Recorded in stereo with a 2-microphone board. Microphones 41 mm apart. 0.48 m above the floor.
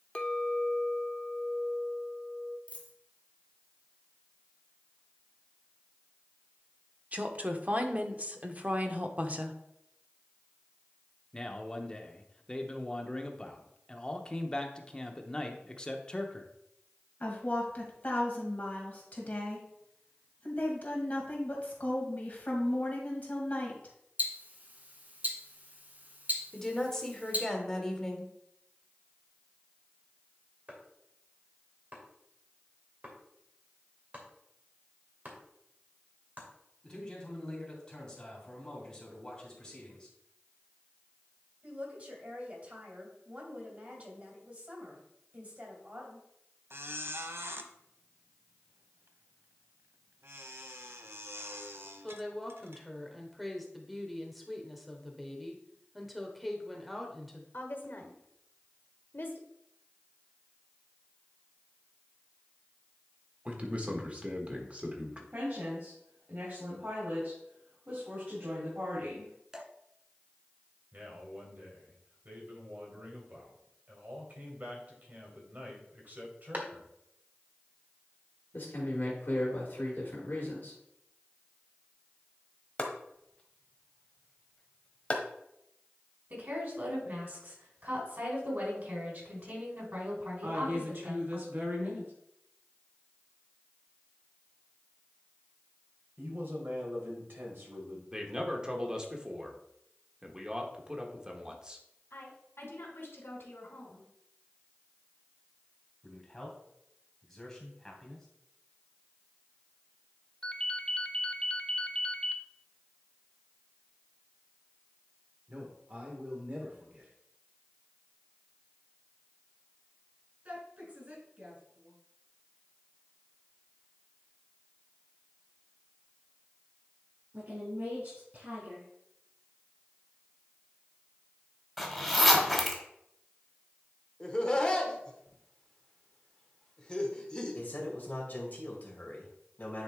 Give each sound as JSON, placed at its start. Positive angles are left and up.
{"t": 0.1, "sound": "a clink", "side_deg": 25, "distance_m": 0.7}
{"t": 2.7, "sound": "a dropped coin", "side_deg": -30, "distance_m": 1.9}
{"t": 7.1, "sound": "a woman speaking", "side_deg": -35, "distance_m": 0.8}
{"t": 11.3, "sound": "a man speaking", "side_deg": 20, "distance_m": 0.7}
{"t": 17.2, "sound": "a woman speaking", "side_deg": 40, "distance_m": 2.5}
{"t": 24.2, "sound": "ticking", "side_deg": -40, "distance_m": 1.4}
{"t": 26.5, "sound": "a woman speaking", "side_deg": 10, "distance_m": 1.4}
{"t": 30.7, "sound": "chopping", "side_deg": -40, "distance_m": 2.5}
{"t": 36.8, "sound": "a man speaking", "side_deg": 20, "distance_m": 3.5}
{"t": 41.6, "sound": "a woman speaking", "side_deg": -40, "distance_m": 3.0}
{"t": 46.7, "sound": "a squeak", "side_deg": -75, "distance_m": 0.7}
{"t": 52.0, "sound": "a woman speaking", "side_deg": 0, "distance_m": 1.2}
{"t": 57.5, "sound": "a woman speaking", "side_deg": 55, "distance_m": 1.3}
{"t": 63.5, "sound": "a man speaking", "side_deg": -30, "distance_m": 1.5}
{"t": 65.3, "sound": "a woman speaking", "side_deg": -50, "distance_m": 3.0}
{"t": 69.5, "sound": "dripping", "side_deg": -10, "distance_m": 0.8}
{"t": 70.9, "sound": "a man speaking", "side_deg": -40, "distance_m": 2.0}
{"t": 76.5, "sound": "a clap", "side_deg": -40, "distance_m": 1.3}
{"t": 78.5, "sound": "a man speaking", "side_deg": 50, "distance_m": 1.7}
{"t": 82.8, "sound": "chopping", "side_deg": 30, "distance_m": 1.2}
{"t": 86.3, "sound": "a woman speaking", "side_deg": -50, "distance_m": 3.5}
{"t": 90.4, "sound": "a woman speaking", "side_deg": -60, "distance_m": 4.0}
{"t": 96.2, "sound": "a man speaking", "side_deg": -65, "distance_m": 2.5}
{"t": 98.1, "sound": "a man speaking", "side_deg": -20, "distance_m": 1.1}
{"t": 102.1, "sound": "a woman speaking", "side_deg": 65, "distance_m": 2.5}
{"t": 106.0, "sound": "a man speaking", "side_deg": 10, "distance_m": 2.5}
{"t": 110.4, "sound": "a ringtone", "side_deg": 20, "distance_m": 0.7}
{"t": 115.5, "sound": "a man speaking", "side_deg": -40, "distance_m": 1.1}
{"t": 120.5, "sound": "a woman speaking", "side_deg": -40, "distance_m": 3.5}
{"t": 127.3, "sound": "a woman speaking", "side_deg": -45, "distance_m": 4.5}
{"t": 131.8, "sound": "a zipper", "side_deg": -5, "distance_m": 1.6}
{"t": 134.2, "sound": "laughter", "side_deg": 25, "distance_m": 1.2}
{"t": 137.6, "sound": "a man speaking", "side_deg": 40, "distance_m": 2.5}